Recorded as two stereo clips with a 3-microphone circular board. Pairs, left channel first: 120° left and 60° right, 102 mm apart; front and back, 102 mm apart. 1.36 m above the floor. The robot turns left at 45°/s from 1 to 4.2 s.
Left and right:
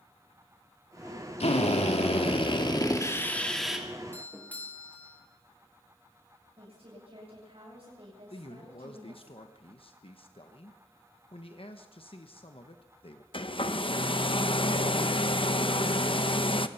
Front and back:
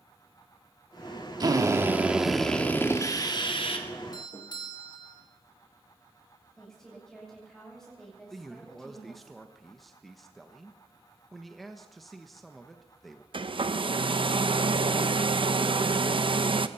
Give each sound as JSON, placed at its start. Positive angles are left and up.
{"t": 1.4, "sound": "a drill", "azimuth_deg": 130, "distance_m": 2.5}
{"t": 4.1, "sound": "a doorbell", "azimuth_deg": 50, "distance_m": 2.5}
{"t": 6.6, "sound": "a woman speaking", "azimuth_deg": -85, "distance_m": 7.5}
{"t": 8.3, "sound": "a man speaking", "azimuth_deg": 90, "distance_m": 1.2}
{"t": 13.3, "sound": "a hair dryer", "azimuth_deg": 150, "distance_m": 0.9}